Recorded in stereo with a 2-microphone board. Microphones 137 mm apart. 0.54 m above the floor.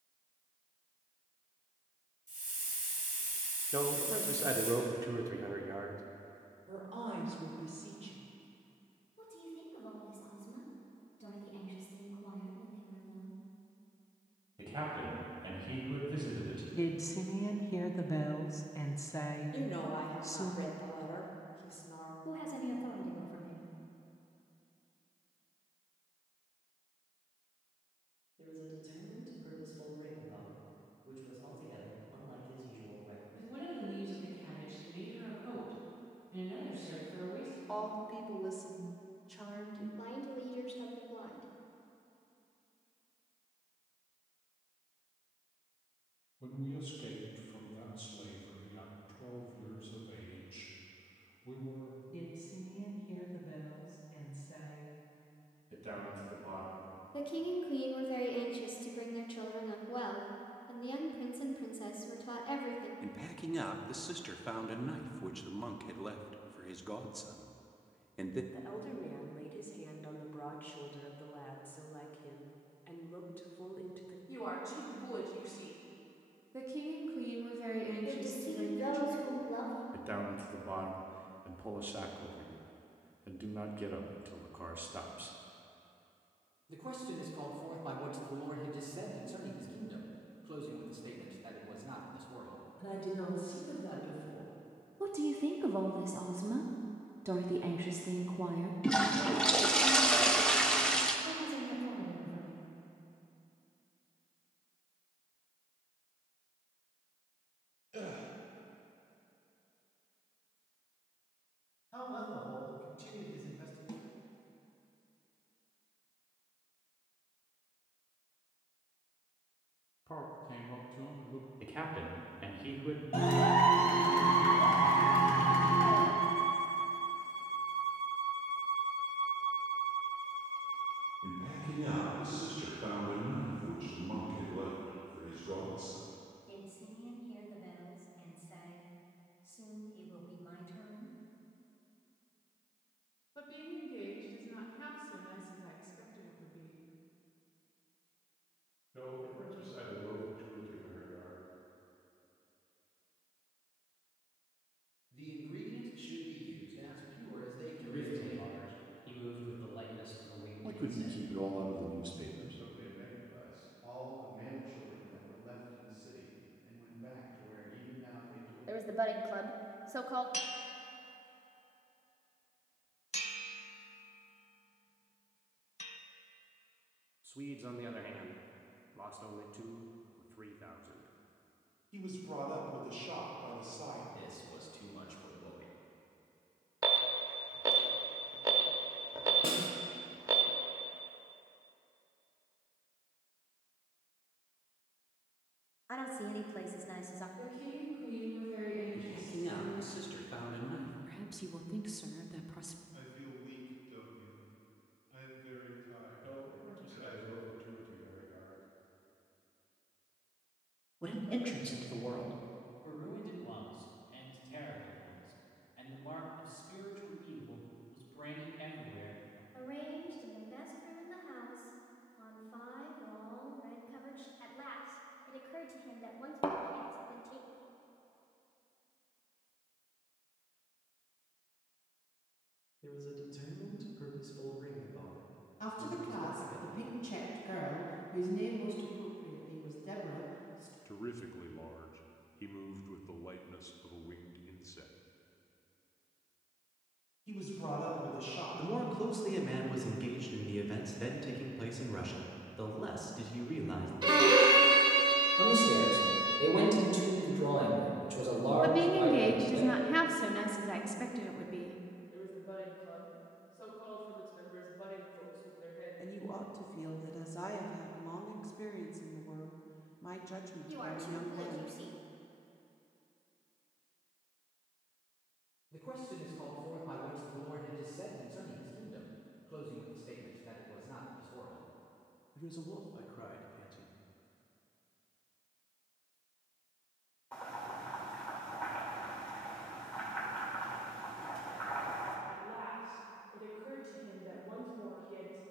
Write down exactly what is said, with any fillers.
So let's decide the rope for two or three hundred yards. Did Simeon hear the bells and say, You know I have not read the letter, he snarled. Who has any authority over him? All the people listened, charmed. Blind leaders of the blind. Did Simeon hear the bells and say, The king and queen were very anxious to bring their children up well, and the young prince and princess were taught everything. In packing up, the sister found a knife which the monk had left for his godson. And then The elder man laid his hand on the broad shoulder of the lad so like him, and looked full into the You are too good, you see. The king and queen were very They anxious to bring deceive their those children. who love you. Get down into the bottom and pull a sack over you. And do not get up until the car stops. The question is called forth by what the Lord had just said concerning his kingdom, closing with the statement that it was not of this world. But I did not see of that before. What do you think of all this, Ozma? Dorothy anxiously inquired. Who has any authority over him? Tom Ethel continued his investigation. Park came up to him and looked. The captain and he who had. In packing up, the sister found a knife which the monk had left for his godson. Did Simeon hear the bells and say, Soon it will be my turn? But being engaged is not half so nice as I expected it would be. So let's decide the rope for two or three hundred yards. The ingredients should be used as pure as they can be Everything was obtained. art. He moved with the lightness of a winged Why couldn't you insect. keep it all out of the newspapers? So they begged of us, all the male children that were left in the city, and went back to where even now they do. There was the budding club, so-called. Swedes, on the other hand, lost only two or three thousand. He was brought up with a shot by the side. This was too much for the boy. I don't see any place as nice as our. The king and queen were very In anxious. packing up, the sister found a knife. Perhaps you will think, sir, that pros- I feel weak, don't you? I am very tired. So let's decide the rope for two or three hundred yards. What an entrance into the world. For ruined it was, and terrible it was, and the mark of spiritual evil was branded everywhere. Arranged in the best room in the house, on five long red-covered sh- At last, it occurred to him that once more hands had been taken. There was a determined, purposeful ring about it. After the class, the pink-checked girl, whose name most appropriately was Deborah, st- Terrifically large, he moved with the lightness of a winged insect. He was brought up with a shot. The more closely a man was engaged in the events then taking place in Russia, the less did he realize. On the stairs, they went into the drawing room, which was a large. But being engaged is not half so nice as I expected it would be. There was the budding club, so called from its members budding folks with their heads. And you ought to feel that as I have had long experience in the world, my judgment You are about too young good, you men. see. The question is called forth by what the Lord had just said concerning his kingdom, closing with the statement that it was not of this world. It is a wolf, I cried, panting. At last, it occurred to him that once more he had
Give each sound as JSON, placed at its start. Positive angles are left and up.
{"t": 2.3, "sound": "a hiss", "side_deg": -60, "distance_m": 2.0}
{"t": 3.7, "sound": "a man speaking", "side_deg": -25, "distance_m": 0.9}
{"t": 6.7, "sound": "a woman speaking", "side_deg": -50, "distance_m": 1.8}
{"t": 9.2, "sound": "a woman speaking", "side_deg": 50, "distance_m": 2.5}
{"t": 14.6, "sound": "a man speaking", "side_deg": -30, "distance_m": 3.0}
{"t": 16.7, "sound": "a woman speaking", "side_deg": 20, "distance_m": 0.7}
{"t": 19.5, "sound": "a woman speaking", "side_deg": 40, "distance_m": 1.3}
{"t": 22.2, "sound": "a woman speaking", "side_deg": 55, "distance_m": 1.5}
{"t": 28.4, "sound": "a man speaking", "side_deg": -60, "distance_m": 2.5}
{"t": 33.3, "sound": "a woman speaking", "side_deg": -20, "distance_m": 3.0}
{"t": 37.7, "sound": "a woman speaking", "side_deg": 0, "distance_m": 1.6}
{"t": 40.0, "sound": "a woman speaking", "side_deg": 45, "distance_m": 1.3}
{"t": 46.4, "sound": "a man speaking", "side_deg": 40, "distance_m": 3.0}
{"t": 52.1, "sound": "a woman speaking", "side_deg": 55, "distance_m": 2.0}
{"t": 55.7, "sound": "a man speaking", "side_deg": -55, "distance_m": 3.5}
{"t": 57.1, "sound": "a woman speaking", "side_deg": 35, "distance_m": 1.1}
{"t": 63.0, "sound": "a man speaking", "side_deg": 0, "distance_m": 0.7}
{"t": 68.5, "sound": "a woman speaking", "side_deg": 10, "distance_m": 1.3}
{"t": 74.3, "sound": "a woman speaking", "side_deg": 20, "distance_m": 2.5}
{"t": 76.5, "sound": "a woman speaking", "side_deg": -20, "distance_m": 1.2}
{"t": 78.0, "sound": "a woman speaking", "side_deg": 65, "distance_m": 1.7}
{"t": 79.9, "sound": "a man speaking", "side_deg": -15, "distance_m": 1.0}
{"t": 86.7, "sound": "a man speaking", "side_deg": -35, "distance_m": 1.5}
{"t": 92.8, "sound": "a woman speaking", "side_deg": 40, "distance_m": 3.0}
{"t": 95.0, "sound": "a woman speaking", "side_deg": -20, "distance_m": 0.6}
{"t": 98.8, "sound": "a toilet flushing", "side_deg": 5, "distance_m": 0.7}
{"t": 101.2, "sound": "a woman speaking", "side_deg": -45, "distance_m": 1.8}
{"t": 107.9, "sound": "a gasp", "side_deg": -55, "distance_m": 1.2}
{"t": 111.9, "sound": "a man speaking", "side_deg": 15, "distance_m": 3.5}
{"t": 113.9, "sound": "a snare drum", "side_deg": 30, "distance_m": 1.3}
{"t": 120.1, "sound": "a man speaking", "side_deg": 30, "distance_m": 0.9}
{"t": 121.6, "sound": "a man speaking", "side_deg": -10, "distance_m": 1.3}
{"t": 123.1, "sound": "a clap", "side_deg": 70, "distance_m": 1.9}
{"t": 126.2, "sound": "a violin", "side_deg": 75, "distance_m": 1.1}
{"t": 131.2, "sound": "a man speaking", "side_deg": -55, "distance_m": 1.7}
{"t": 136.4, "sound": "a woman speaking", "side_deg": 15, "distance_m": 2.5}
{"t": 143.3, "sound": "a woman speaking", "side_deg": 30, "distance_m": 2.0}
{"t": 148.9, "sound": "a man speaking", "side_deg": -5, "distance_m": 3.0}
{"t": 155.1, "sound": "a man speaking", "side_deg": -45, "distance_m": 3.0}
{"t": 157.8, "sound": "a man speaking", "side_deg": 40, "distance_m": 3.5}
{"t": 160.6, "sound": "a man speaking", "side_deg": -30, "distance_m": 0.8}
{"t": 162.6, "sound": "a man speaking", "side_deg": -30, "distance_m": 2.5}
{"t": 168.7, "sound": "a woman speaking", "side_deg": -20, "distance_m": 0.7}
{"t": 170.3, "sound": "a bell", "side_deg": 50, "distance_m": 0.5}
{"t": 177.2, "sound": "a man speaking", "side_deg": -15, "distance_m": 0.7}
{"t": 181.9, "sound": "a man speaking", "side_deg": -55, "distance_m": 1.8}
{"t": 184.1, "sound": "a man speaking", "side_deg": 70, "distance_m": 2.0}
{"t": 186.8, "sound": "an alarm", "side_deg": -25, "distance_m": 0.8}
{"t": 189.4, "sound": "a snare drum", "side_deg": -40, "distance_m": 0.9}
{"t": 195.9, "sound": "a woman speaking", "side_deg": 15, "distance_m": 0.9}
{"t": 197.4, "sound": "a woman speaking", "side_deg": -55, "distance_m": 2.0}
{"t": 198.9, "sound": "a man speaking", "side_deg": 40, "distance_m": 1.7}
{"t": 201.1, "sound": "a woman speaking", "side_deg": 0, "distance_m": 0.8}
{"t": 202.9, "sound": "a man speaking", "side_deg": -65, "distance_m": 2.5}
{"t": 206.2, "sound": "a man speaking", "side_deg": -65, "distance_m": 2.5}
{"t": 211.0, "sound": "a man speaking", "side_deg": 10, "distance_m": 1.3}
{"t": 212.8, "sound": "a man speaking", "side_deg": 65, "distance_m": 2.0}
{"t": 219.5, "sound": "a woman speaking", "side_deg": 10, "distance_m": 2.0}
{"t": 224.4, "sound": "a woman speaking", "side_deg": 20, "distance_m": 1.1}
{"t": 226.4, "sound": "a thud", "side_deg": 35, "distance_m": 1.1}
{"t": 232.8, "sound": "a man speaking", "side_deg": 25, "distance_m": 2.0}
{"t": 235.6, "sound": "a woman speaking", "side_deg": 65, "distance_m": 2.5}
{"t": 240.8, "sound": "a man speaking", "side_deg": 20, "distance_m": 0.7}
{"t": 247.3, "sound": "a man speaking", "side_deg": 45, "distance_m": 3.0}
{"t": 248.6, "sound": "a man speaking", "side_deg": 0, "distance_m": 1.5}
{"t": 254.0, "sound": "a violin", "side_deg": -30, "distance_m": 0.9}
{"t": 255.4, "sound": "a man speaking", "side_deg": -55, "distance_m": 2.0}
{"t": 258.6, "sound": "a woman speaking", "side_deg": 5, "distance_m": 0.8}
{"t": 262.1, "sound": "a woman speaking", "side_deg": 25, "distance_m": 3.5}
{"t": 266.0, "sound": "a woman speaking", "side_deg": 20, "distance_m": 0.9}
{"t": 270.7, "sound": "a woman speaking", "side_deg": -40, "distance_m": 1.3}
{"t": 275.7, "sound": "a man speaking", "side_deg": 10, "distance_m": 1.6}
{"t": 282.4, "sound": "a man speaking", "side_deg": 30, "distance_m": 0.8}
{"t": 287.3, "sound": "boiling", "side_deg": 10, "distance_m": 2.0}
{"t": 292.3, "sound": "a woman speaking", "side_deg": -50, "distance_m": 1.8}